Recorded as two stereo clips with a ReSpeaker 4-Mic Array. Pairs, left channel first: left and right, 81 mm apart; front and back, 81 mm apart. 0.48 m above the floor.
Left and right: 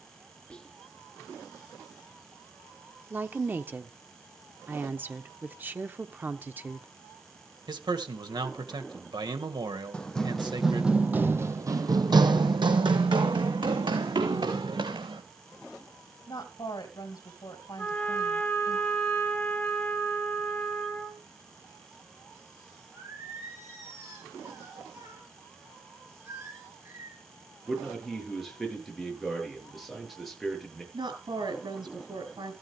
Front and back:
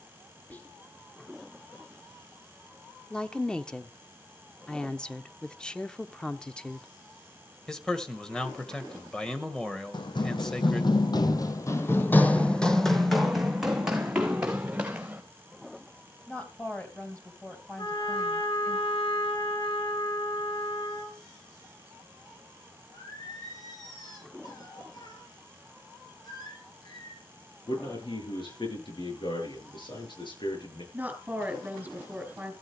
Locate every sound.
0.5 s whispering: 30° left, 1.2 m
3.1 s a woman speaking: 65° right, 0.9 m
7.7 s a man speaking: 80° right, 1.8 m
9.9 s running footsteps: 10° left, 1.7 m; by 15.2 s 110° right, 3.5 m
16.3 s a woman speaking: 70° left, 2.5 m
17.8 s a trumpet: 15° left, 5.5 m
22.9 s singing: 35° right, 4.5 m
27.7 s a man speaking: straight ahead, 7 m
30.9 s a woman speaking: 110° right, 4.5 m